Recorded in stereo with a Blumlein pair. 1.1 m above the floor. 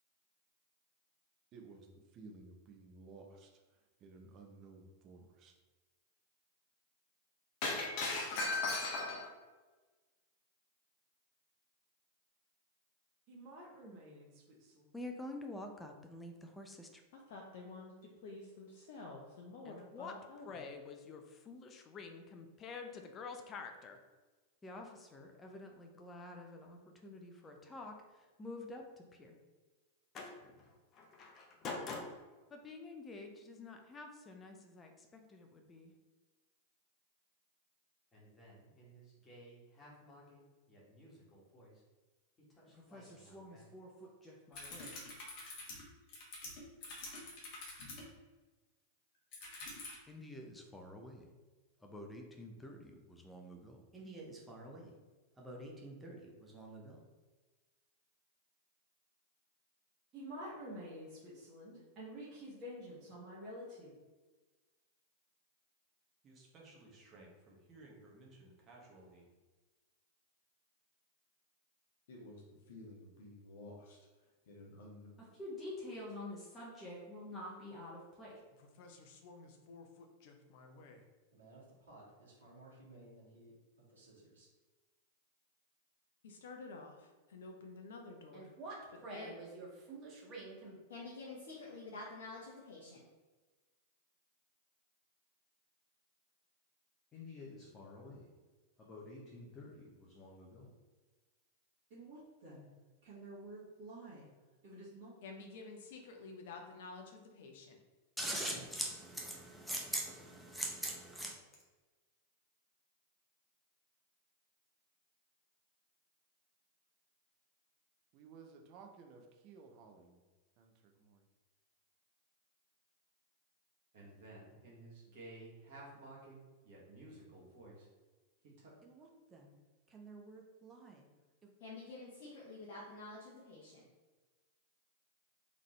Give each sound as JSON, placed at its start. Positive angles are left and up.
{"t": 1.5, "sound": "a man speaking", "azimuth_deg": -35, "distance_m": 0.7}
{"t": 7.6, "sound": "breaking glass", "azimuth_deg": 45, "distance_m": 0.9}
{"t": 13.3, "sound": "a woman speaking", "azimuth_deg": -45, "distance_m": 1.0}
{"t": 14.9, "sound": "a woman speaking", "azimuth_deg": 10, "distance_m": 0.6}
{"t": 17.1, "sound": "a woman speaking", "azimuth_deg": 50, "distance_m": 0.6}
{"t": 19.6, "sound": "a woman speaking", "azimuth_deg": 30, "distance_m": 0.6}
{"t": 24.6, "sound": "a woman speaking", "azimuth_deg": 15, "distance_m": 0.7}
{"t": 30.1, "sound": "a door slam", "azimuth_deg": 30, "distance_m": 0.8}
{"t": 32.5, "sound": "a woman speaking", "azimuth_deg": 20, "distance_m": 0.6}
{"t": 38.1, "sound": "a man speaking", "azimuth_deg": 20, "distance_m": 1.7}
{"t": 42.7, "sound": "a man speaking", "azimuth_deg": 10, "distance_m": 0.7}
{"t": 44.5, "sound": "typing on a keyboard", "azimuth_deg": 40, "distance_m": 1.3}
{"t": 50.1, "sound": "a man speaking", "azimuth_deg": 5, "distance_m": 0.7}
{"t": 53.9, "sound": "a man speaking", "azimuth_deg": -15, "distance_m": 1.0}
{"t": 60.1, "sound": "a woman speaking", "azimuth_deg": -30, "distance_m": 1.7}
{"t": 66.2, "sound": "a man speaking", "azimuth_deg": -30, "distance_m": 1.3}
{"t": 72.1, "sound": "a man speaking", "azimuth_deg": 55, "distance_m": 1.2}
{"t": 75.2, "sound": "a woman speaking", "azimuth_deg": 15, "distance_m": 1.3}
{"t": 78.5, "sound": "a man speaking", "azimuth_deg": 50, "distance_m": 0.7}
{"t": 81.3, "sound": "a man speaking", "azimuth_deg": -70, "distance_m": 1.8}
{"t": 86.2, "sound": "a woman speaking", "azimuth_deg": 60, "distance_m": 0.6}
{"t": 88.3, "sound": "a woman speaking", "azimuth_deg": -35, "distance_m": 1.6}
{"t": 90.9, "sound": "a woman speaking", "azimuth_deg": 60, "distance_m": 0.9}
{"t": 97.1, "sound": "a man speaking", "azimuth_deg": 25, "distance_m": 0.9}
{"t": 101.9, "sound": "a woman speaking", "azimuth_deg": -50, "distance_m": 1.7}
{"t": 105.2, "sound": "a woman speaking", "azimuth_deg": 55, "distance_m": 0.7}
{"t": 108.2, "sound": "scissors", "azimuth_deg": 0, "distance_m": 0.7}
{"t": 111.5, "sound": "a finger snap", "azimuth_deg": 15, "distance_m": 1.2}
{"t": 118.1, "sound": "a man speaking", "azimuth_deg": -40, "distance_m": 0.7}
{"t": 123.9, "sound": "a man speaking", "azimuth_deg": -50, "distance_m": 1.7}
{"t": 128.8, "sound": "a woman speaking", "azimuth_deg": -20, "distance_m": 0.9}
{"t": 131.6, "sound": "a woman speaking", "azimuth_deg": 40, "distance_m": 1.3}